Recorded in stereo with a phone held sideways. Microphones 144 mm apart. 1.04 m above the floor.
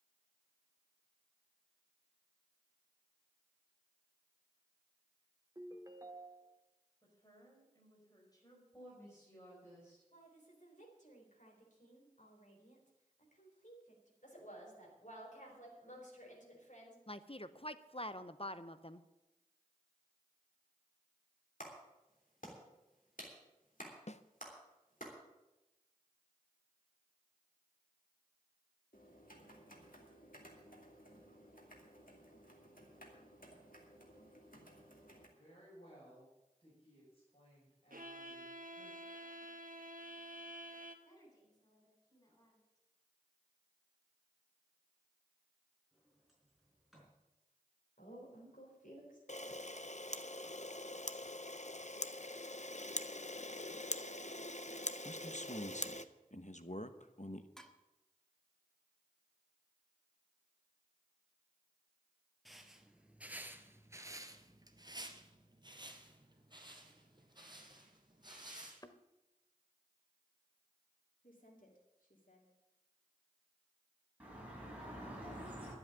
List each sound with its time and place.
5.5 s a ringtone: 25° right (ahead or behind), 0.9 m
7.0 s a woman speaking: 25° left (ahead or behind), 5 m
8.7 s a woman speaking: 20° left (ahead or behind), 4.5 m
10.1 s a woman speaking: 65° left (ahead or behind), 3.5 m
14.2 s a woman speaking: 65° left (ahead or behind), 5.5 m
17.1 s a woman speaking: 40° left (ahead or behind), 0.6 m
21.6 s a clap: 70° left (ahead or behind), 3 m
24.1 s a snare drum: 50° left (ahead or behind), 0.5 m
28.9 s typing on a keyboard: 80° left, 2.5 m
35.4 s a woman speaking: 45° left (ahead or behind), 6 m
37.9 s a violin: 75° right (ahead or behind), 1.2 m
41.0 s a woman speaking: 25° left (ahead or behind), 9.5 m
45.9 s a sliding door: centre (ahead or behind), 5 m
48.0 s a woman speaking: 75° left (ahead or behind), 4 m
49.3 s a camera shutter: 55° left (ahead or behind), 0.6 m
55.0 s a man speaking: 55° left (ahead or behind), 0.9 m
57.6 s dishes clattering: 5° left (ahead or behind), 1.0 m
62.5 s footsteps: centre (ahead or behind), 1.3 m; by 68.7 s 30° right (ahead or behind), 3 m
68.8 s a thud: 25° left (ahead or behind), 0.8 m
71.2 s a woman speaking: 70° left (ahead or behind), 3 m
74.2 s a bird: 10° right (ahead or behind), 6 m